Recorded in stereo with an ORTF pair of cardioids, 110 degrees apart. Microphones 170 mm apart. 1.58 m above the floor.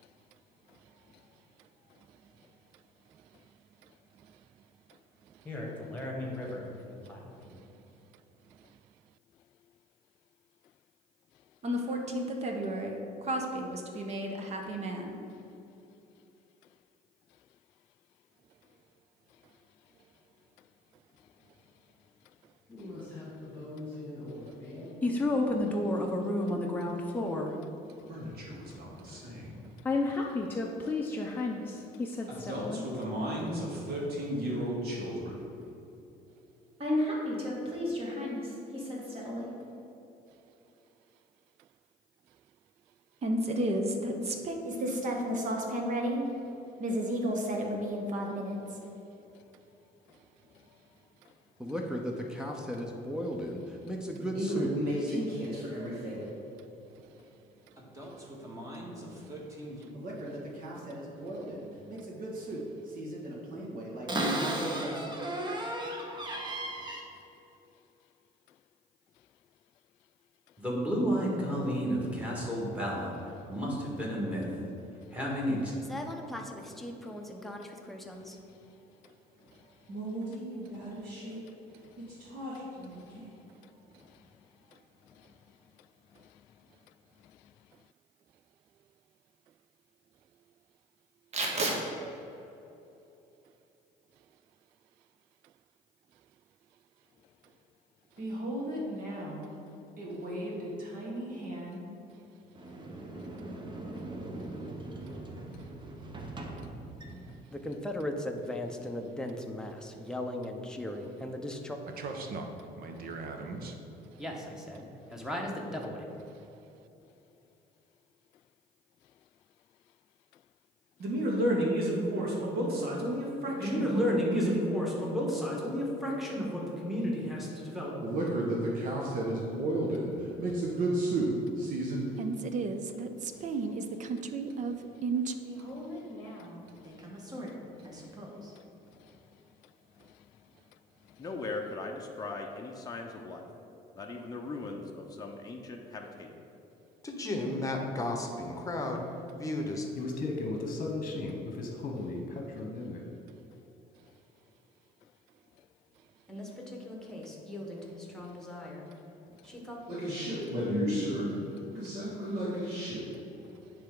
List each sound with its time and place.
5.5 s a man speaking: 10° left, 1.6 m
11.6 s a woman speaking: 40° right, 1.0 m
22.7 s a woman speaking: 10° left, 1.8 m
25.0 s a woman speaking: 10° left, 0.7 m
28.1 s a man speaking: 65° right, 2 m
29.9 s a woman speaking: 10° left, 0.5 m
32.3 s a man speaking: 70° right, 2.0 m
36.8 s a woman speaking: 35° right, 1.9 m
43.2 s a woman speaking: 40° right, 0.8 m
44.6 s a woman speaking: 50° right, 1.2 m
51.6 s a man speaking: 5° right, 0.6 m
54.2 s a man speaking: 65° right, 2 m
57.8 s a man speaking: 20° right, 1.7 m
59.9 s a man speaking: 55° right, 1.9 m
64.1 s a cupboard door: 25° right, 0.9 m
70.6 s a man speaking: 10° right, 1.8 m
75.8 s a woman speaking: straight ahead, 0.7 m
79.9 s a woman speaking: 55° right, 2 m
91.3 s tape being pulled: 40° right, 1.1 m
98.2 s a woman speaking: 55° right, 1.7 m
102.5 s a sliding door: 30° right, 0.8 m
107.5 s a man speaking: 5° left, 0.6 m
111.9 s a man speaking: 60° right, 0.9 m
114.2 s a man speaking: 5° right, 1.1 m
121.0 s a man speaking: 70° right, 1.8 m
123.6 s a man speaking: straight ahead, 1.4 m
128.0 s a man speaking: 55° right, 1.0 m
132.2 s a woman speaking: 50° right, 0.5 m
135.4 s a woman speaking: 15° left, 1.3 m
136.8 s a woman speaking: 25° right, 1.3 m
141.2 s a man speaking: 20° left, 0.6 m
147.0 s a man speaking: 20° left, 1.0 m
149.9 s a man speaking: 45° left, 1.0 m
156.3 s a woman speaking: 5° left, 1.3 m
159.9 s a man speaking: 65° right, 2 m